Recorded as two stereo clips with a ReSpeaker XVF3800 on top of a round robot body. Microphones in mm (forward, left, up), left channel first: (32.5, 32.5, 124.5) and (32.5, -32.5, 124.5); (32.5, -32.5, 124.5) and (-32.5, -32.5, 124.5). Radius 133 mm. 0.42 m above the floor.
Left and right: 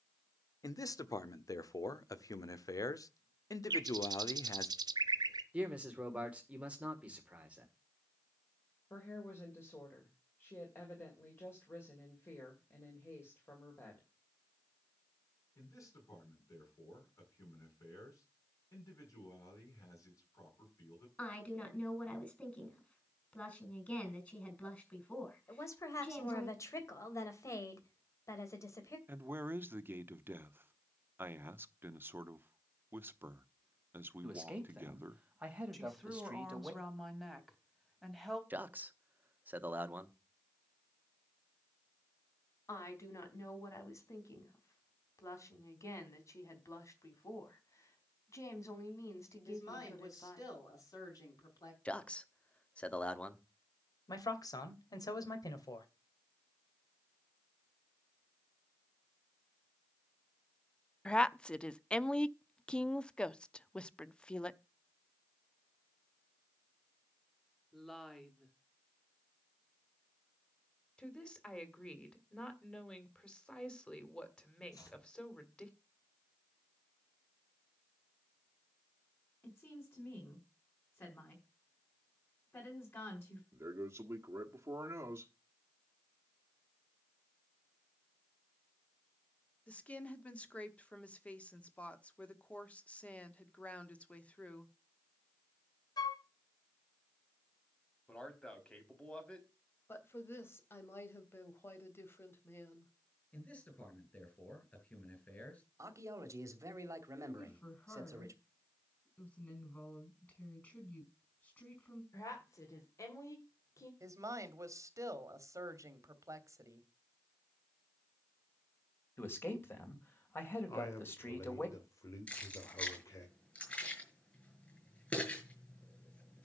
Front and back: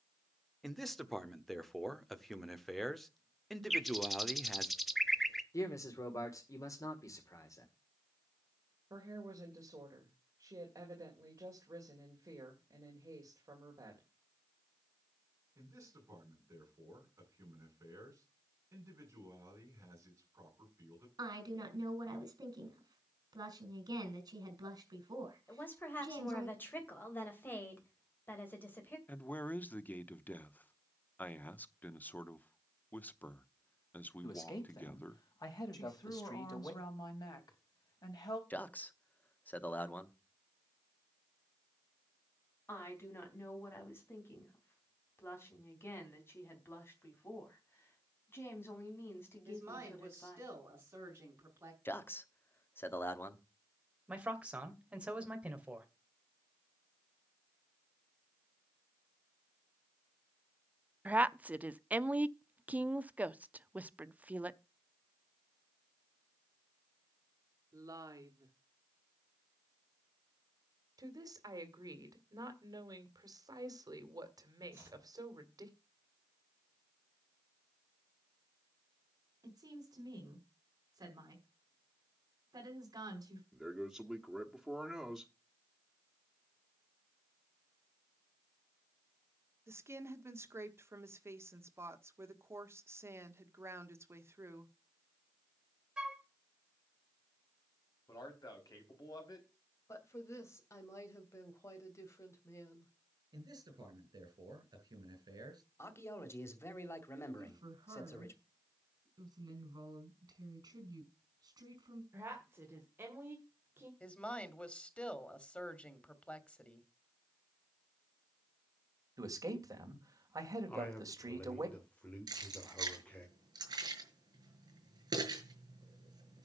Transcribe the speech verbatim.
In this department, therefore, of human affairs, individuality has. Dear Missus Robarts, you must not be surprised at. Her hair was in disorder. She had evidently just risen in fear and in haste from her bed. In this department, therefore, of human affairs, individuality has its proper field of. I do not know what I was thinking of, blushing again that she had blushed before. It was perhaps James, more I... of a trickle than a fade, that is, a disappearance. And where is the gate of death? I asked in a sort of whisper as we to walked together. Them, I headed she up the street her arms away. Around my neck and helped. Shucks, said the loud one. I do not know what I was thinking of, blushing again that she had blushed before. James only means to give his mind was advice. Still a surging perplexity. Shucks, said the loud one. My frock's on, and so is my pinafore. Perhaps it is Emily King's ghost, whispered Felix. Lithe. To this I agreed, not knowing precisely what to make of so ridiculous. It seems to me, said Mike, that it has gone too far. There goes the leak right before our nose. The skin had been scraped from his face in spots where the coarse sand had ground its way through. But art thou capable of it? But for this I might have been quite a different man. In this department, therefore, of human affairs, archaeology is very like remembering, said Sir Richard. It was an involuntary tribute, straight from. Perhaps it is Emily King. His mind was still a surging perplexity. To escape them, I headed I up the street away. The flute to the hurricane.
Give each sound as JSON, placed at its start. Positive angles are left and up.
{"t": 0.6, "sound": "a man speaking", "azimuth_deg": 85, "distance_m": 1.2}
{"t": 3.7, "sound": "a bird", "azimuth_deg": -90, "distance_m": 1.0}
{"t": 5.5, "sound": "a man speaking", "azimuth_deg": -20, "distance_m": 2.0}
{"t": 8.9, "sound": "a woman speaking", "azimuth_deg": 145, "distance_m": 3.0}
{"t": 15.6, "sound": "a man speaking", "azimuth_deg": 130, "distance_m": 6.0}
{"t": 21.2, "sound": "a woman speaking", "azimuth_deg": 160, "distance_m": 5.0}
{"t": 25.5, "sound": "a woman speaking", "azimuth_deg": 55, "distance_m": 3.0}
{"t": 29.1, "sound": "a man speaking", "azimuth_deg": -50, "distance_m": 1.1}
{"t": 34.2, "sound": "a man speaking", "azimuth_deg": -20, "distance_m": 3.5}
{"t": 35.7, "sound": "a woman speaking", "azimuth_deg": 0, "distance_m": 4.0}
{"t": 38.5, "sound": "a man speaking", "azimuth_deg": -50, "distance_m": 1.3}
{"t": 42.7, "sound": "a woman speaking", "azimuth_deg": 50, "distance_m": 3.5}
{"t": 49.5, "sound": "a woman speaking", "azimuth_deg": 125, "distance_m": 6.0}
{"t": 51.9, "sound": "a man speaking", "azimuth_deg": 30, "distance_m": 1.5}
{"t": 54.1, "sound": "a man speaking", "azimuth_deg": 105, "distance_m": 2.0}
{"t": 61.0, "sound": "a woman speaking", "azimuth_deg": 150, "distance_m": 0.8}
{"t": 67.7, "sound": "a woman speaking", "azimuth_deg": 180, "distance_m": 1.9}
{"t": 71.0, "sound": "a woman speaking", "azimuth_deg": 165, "distance_m": 2.5}
{"t": 74.7, "sound": "chopping", "azimuth_deg": 120, "distance_m": 5.5}
{"t": 79.4, "sound": "a woman speaking", "azimuth_deg": 150, "distance_m": 5.0}
{"t": 83.5, "sound": "a man speaking", "azimuth_deg": -90, "distance_m": 1.6}
{"t": 89.7, "sound": "a woman speaking", "azimuth_deg": 155, "distance_m": 1.6}
{"t": 96.0, "sound": "a flute", "azimuth_deg": 100, "distance_m": 1.1}
{"t": 98.1, "sound": "a man speaking", "azimuth_deg": 20, "distance_m": 4.5}
{"t": 99.9, "sound": "a woman speaking", "azimuth_deg": 40, "distance_m": 3.0}
{"t": 103.3, "sound": "a man speaking", "azimuth_deg": 160, "distance_m": 6.0}
{"t": 105.8, "sound": "a man speaking", "azimuth_deg": -50, "distance_m": 2.0}
{"t": 107.3, "sound": "a woman speaking", "azimuth_deg": 160, "distance_m": 6.0}
{"t": 112.1, "sound": "a woman speaking", "azimuth_deg": 125, "distance_m": 3.0}
{"t": 114.0, "sound": "a woman speaking", "azimuth_deg": -70, "distance_m": 2.0}
{"t": 119.2, "sound": "a man speaking", "azimuth_deg": 145, "distance_m": 2.5}
{"t": 120.7, "sound": "a man speaking", "azimuth_deg": 65, "distance_m": 2.5}
{"t": 122.3, "sound": "keys jangling", "azimuth_deg": 160, "distance_m": 5.0}